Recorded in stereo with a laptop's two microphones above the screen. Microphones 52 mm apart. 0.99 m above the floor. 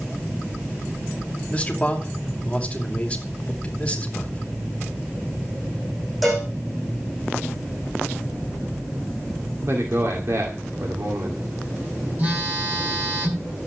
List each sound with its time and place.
1.5 s a man speaking: 25° left (ahead or behind), 2.5 m
6.2 s a cowbell: 5° right (ahead or behind), 9 m
9.7 s a man speaking: 60° right (ahead or behind), 2.5 m
12.2 s a phone buzzing: 35° right (ahead or behind), 6.5 m